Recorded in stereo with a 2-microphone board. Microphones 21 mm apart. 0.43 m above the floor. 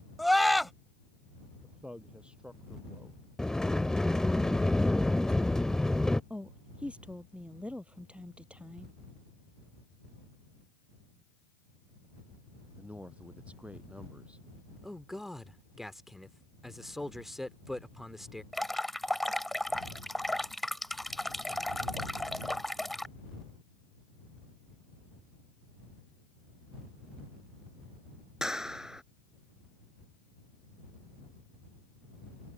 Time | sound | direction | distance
0.2 | a scream | 5° right (ahead or behind) | ?
1.6 | a man speaking | 50° right (ahead or behind) | ?
3.4 | a sliding door | 30° left (ahead or behind) | ?
6.3 | a woman speaking | 65° right (ahead or behind) | ?
12.8 | a man speaking | 70° right (ahead or behind) | ?
14.8 | a man speaking | 10° right (ahead or behind) | ?
18.5 | dripping | 5° left (ahead or behind) | ?
28.4 | a clap | 30° right (ahead or behind) | ?